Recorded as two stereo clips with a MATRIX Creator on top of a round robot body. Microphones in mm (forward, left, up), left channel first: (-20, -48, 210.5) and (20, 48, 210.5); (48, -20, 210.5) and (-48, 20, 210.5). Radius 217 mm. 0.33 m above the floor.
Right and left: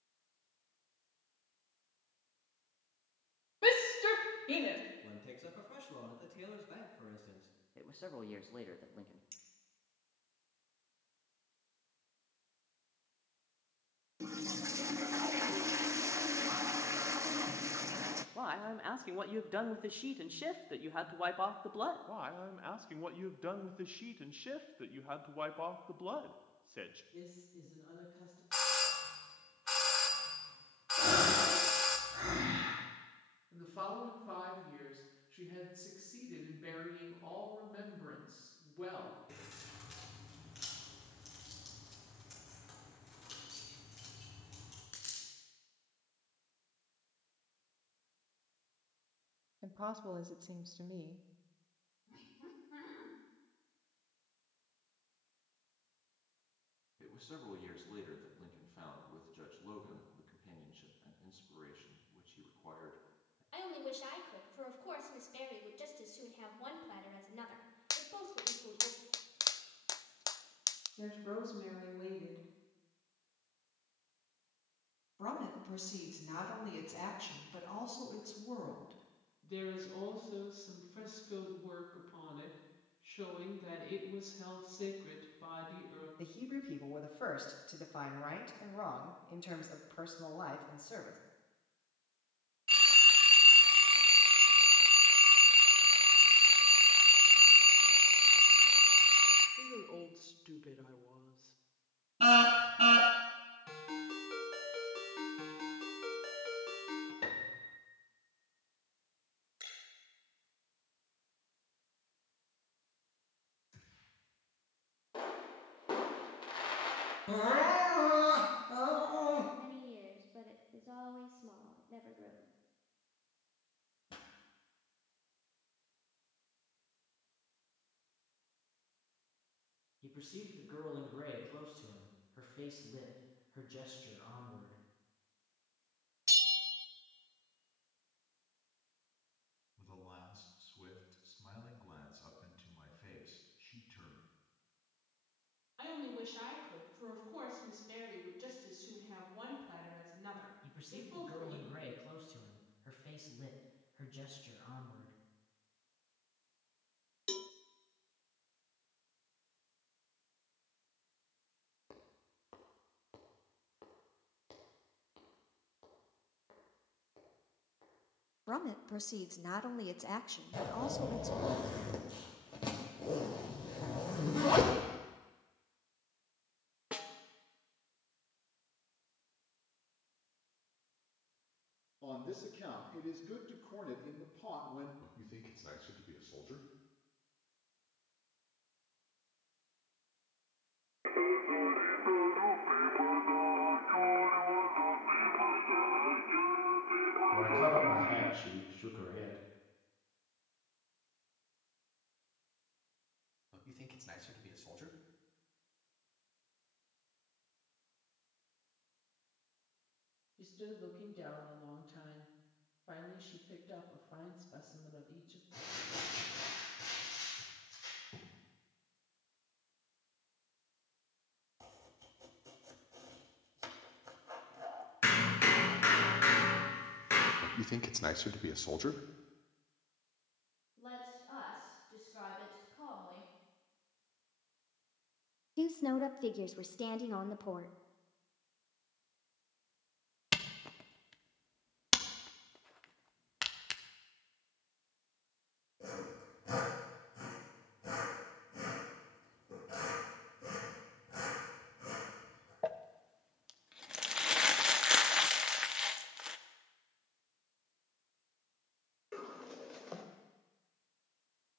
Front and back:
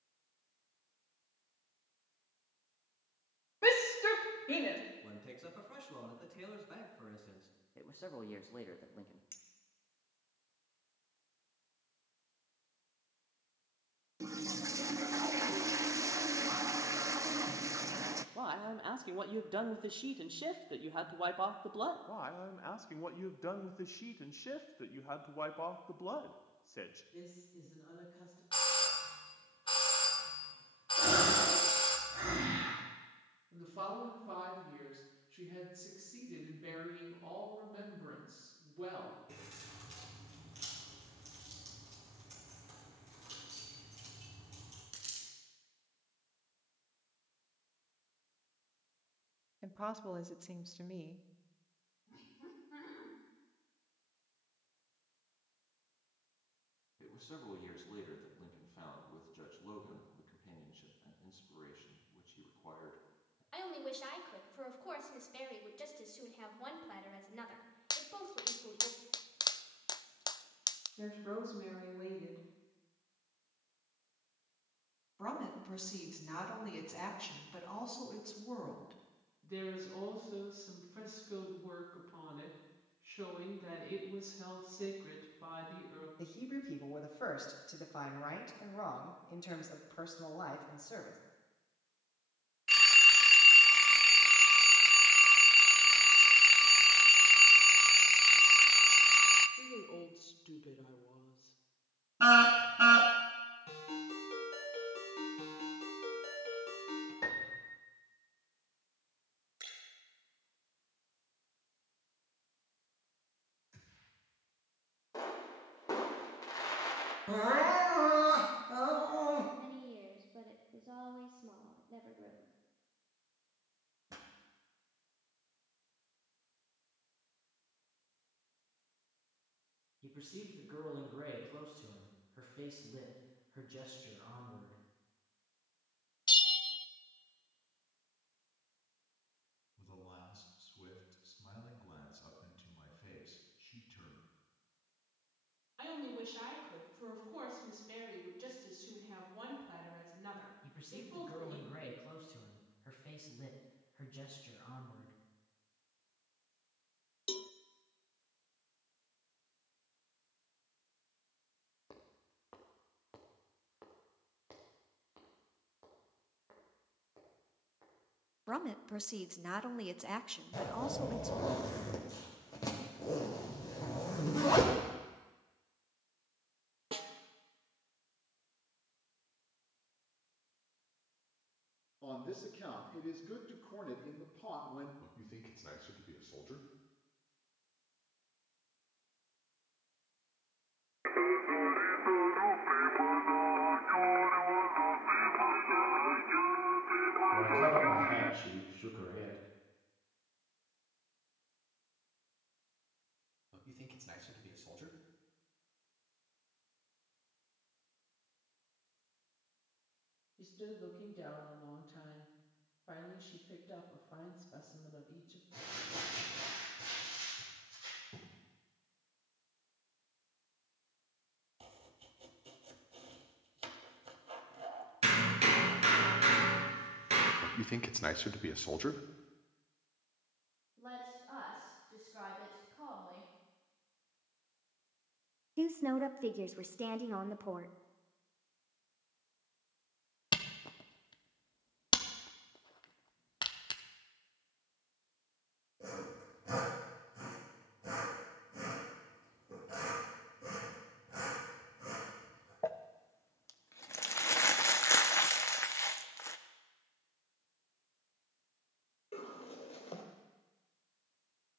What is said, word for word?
Mister Penis. One takes up a fresh loan at the Taylor's Bank, for instance. It was several years later that Lincoln... Why, I'm asking what you have done with the sheet and shift that you had to wipe off the blood. Why, I'm asking what you have done with the sheet and shift that you had to wipe off the blood, Sidge. This is an unaccustomed... In the following five years, she had succeeded in burying all remembrance well. Impossible as it seems to me. It was several years later that Lincoln found with Judge Logan the companionship and inspiration which he required. I only wish I could, for of course Miss Barry would just as soon have one platter as another, if both were equally... Oh. Judge Rosemary waited. From it proceeds not only its action, but also its world. There is also some frescoed work upon it, showing that it was held sacred by the Earl. The Hebrew people were the first to define right and wrong in terms of personal life and service. What an old stupid I was. Many years, but it is always small. It never grew. He perceived the girl in gray close to him, her face lit, her gesture onward. With a last, swift, smiling glance up into my face, she turned. I only wish I could, for of course Miss Barry would just as soon have one platter as another. He perceived the girl in gray close to him, her face lit, her gesture onward. From it proceeds not only its action, but also its world. On this account, it is good to corn it in the pot when... You think it's nicer to be a soldier? When I caught up my hat, she shook her head. You think it's nicer to be a soldier? She stood looking down a long time. Finally, she picked up a fine specimen of each of them. You think it's nicer to be a soldier? Let us describe it calmly. Two snowed-up figures were standing on the port.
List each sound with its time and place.
3.6 s a shout: 85° right, 2.5 m; by 4.8 s 90° right, 3.5 m
5.0 s a man speaking: 115° right, 4.5 m
7.8 s a man speaking: 60° right, 1.4 m
9.3 s a clink: 45° left, 1.6 m
14.2 s a toilet flushing: 115° left, 0.8 m
18.4 s a man speaking: 140° left, 1.2 m
22.1 s a man speaking: straight ahead, 1.3 m
27.1 s a woman speaking: 110° right, 5 m
28.5 s a doorbell: 25° right, 2.5 m
31.0 s a gasp: 120° left, 5.5 m
33.5 s a woman speaking: 170° left, 9 m
39.3 s keys jangling: 155° left, 5 m
44.9 s a dropped coin: straight behind, 2 m
49.6 s a woman speaking: 75° left, 1.1 m
52.1 s laughter: 85° right, 3.5 m
57.0 s a man speaking: 75° right, 4 m
63.5 s a woman speaking: 105° right, 3 m
67.9 s a pop: 65° right, 0.5 m
71.0 s a woman speaking: 140° right, 6.5 m
75.2 s a woman speaking: 105° right, 4.5 m
79.4 s a woman speaking: 135° right, 5.5 m
86.2 s a man speaking: 75° right, 3 m
92.7 s a phone ringing: 65° left, 0.8 m
99.6 s a woman speaking: 35° right, 1.7 m
102.2 s a car horn: 95° left, 3 m
103.7 s a ringtone: 25° right, 3 m
107.2 s a piano: 85° right, 1.3 m
109.6 s breaking glass: 115° left, 8.5 m
113.7 s a gunshot: 140° right, 9 m
115.1 s a pop: 75° right, 2.5 m
117.3 s crying: 135° right, 3 m
119.6 s a woman speaking: 135° left, 1.9 m
124.1 s a pop: 145° right, 2.5 m
130.0 s a man speaking: 160° right, 5.5 m
136.3 s a bell: 15° left, 0.7 m
139.8 s a man speaking: 45° right, 5 m
145.8 s a woman speaking: 120° left, 7 m
150.6 s a man speaking: 100° right, 4.5 m
157.3 s a cowbell: 35° right, 0.7 m
161.9 s footsteps: 75° right, 1.9 m; by 169.3 s 150° right, 10 m
168.5 s a woman speaking: 125° right, 1.0 m
170.5 s a zipper: 75° right, 3 m
176.9 s a snare drum: 145° left, 1.3 m
182.0 s a man speaking: 100° right, 6 m
185.0 s a man speaking: 95° right, 2.5 m
191.1 s singing: 85° left, 0.7 m
197.3 s a man speaking: 160° right, 5.5 m
203.5 s a man speaking: 150° left, 3.5 m
210.4 s a woman speaking: 85° right, 3.5 m
215.5 s crumpling: 165° right, 8.5 m
221.6 s chopping: 130° left, 1.2 m
225.0 s hammering: straight behind, 2.0 m
227.4 s a man speaking: 95° right, 1.2 m
230.8 s a woman speaking: 135° right, 3.5 m
235.6 s a woman speaking: 140° right, 1.1 m
240.3 s a camera shutter: 25° right, 1.0 m
245.8 s sawing: 160° right, 7 m
252.6 s crumpling: 10° right, 1.2 m
259.1 s a bird: 25° right, 2.5 m